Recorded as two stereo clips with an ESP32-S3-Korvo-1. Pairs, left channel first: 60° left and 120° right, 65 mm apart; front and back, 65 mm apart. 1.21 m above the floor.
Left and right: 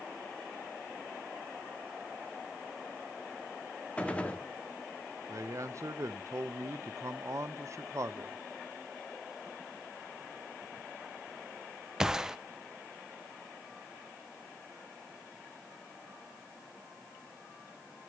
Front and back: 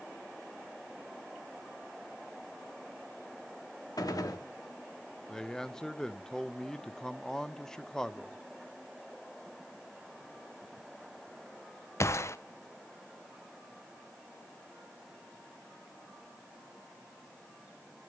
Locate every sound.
4.0 s a gunshot: 10° right, 1.3 m
5.3 s a man speaking: 80° right, 0.8 m
12.0 s a gunshot: 40° right, 0.6 m